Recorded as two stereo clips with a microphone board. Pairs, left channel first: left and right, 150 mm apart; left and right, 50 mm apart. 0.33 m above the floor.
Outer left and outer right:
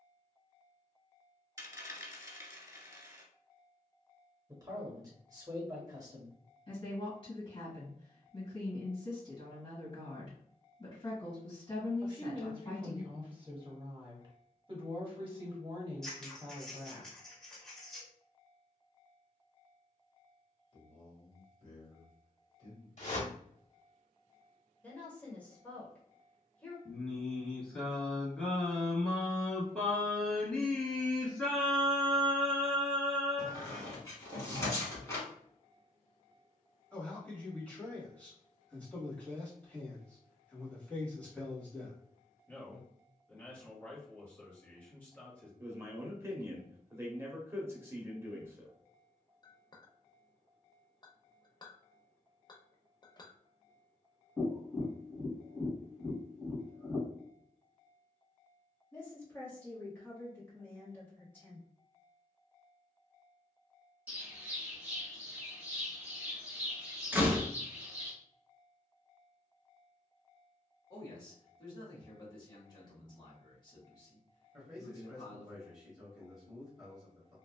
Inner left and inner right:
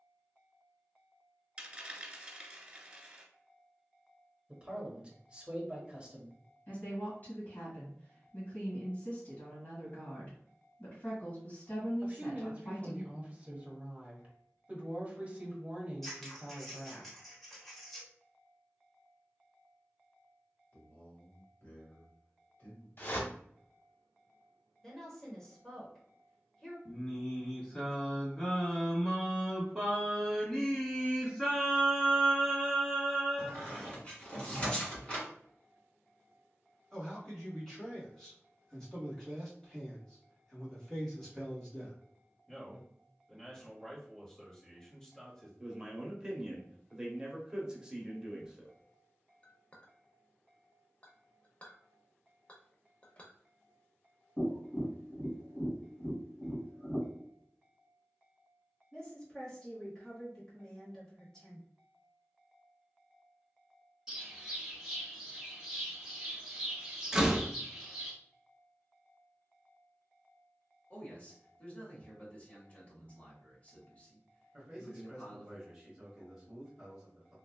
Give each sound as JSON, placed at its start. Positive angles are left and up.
{"t": 1.6, "sound": "a dropped coin", "side_deg": -25, "distance_m": 0.8}
{"t": 4.5, "sound": "a man speaking", "side_deg": -25, "distance_m": 1.3}
{"t": 6.7, "sound": "a woman speaking", "side_deg": 35, "distance_m": 1.8}
{"t": 12.0, "sound": "a woman speaking", "side_deg": -35, "distance_m": 1.2}
{"t": 16.0, "sound": "scissors", "side_deg": 5, "distance_m": 1.4}
{"t": 20.7, "sound": "a man speaking", "side_deg": 35, "distance_m": 1.4}
{"t": 23.0, "sound": "a whoosh", "side_deg": 50, "distance_m": 1.0}
{"t": 24.8, "sound": "a woman speaking", "side_deg": 10, "distance_m": 1.1}
{"t": 26.9, "sound": "singing", "side_deg": 5, "distance_m": 1.4}
{"t": 33.4, "sound": "a squeak", "side_deg": 20, "distance_m": 1.7}
{"t": 36.9, "sound": "a man speaking", "side_deg": 10, "distance_m": 1.6}
{"t": 42.5, "sound": "a man speaking", "side_deg": 15, "distance_m": 1.4}
{"t": 45.6, "sound": "a man speaking", "side_deg": -15, "distance_m": 0.9}
{"t": 49.4, "sound": "a clink", "side_deg": 30, "distance_m": 0.5}
{"t": 54.4, "sound": "tapping", "side_deg": 5, "distance_m": 1.6}
{"t": 58.9, "sound": "a woman speaking", "side_deg": 15, "distance_m": 1.5}
{"t": 64.1, "sound": "a bird", "side_deg": -10, "distance_m": 1.6}
{"t": 67.1, "sound": "a door slam", "side_deg": -15, "distance_m": 0.7}
{"t": 70.9, "sound": "a man speaking", "side_deg": 30, "distance_m": 1.4}
{"t": 74.5, "sound": "a man speaking", "side_deg": -5, "distance_m": 1.3}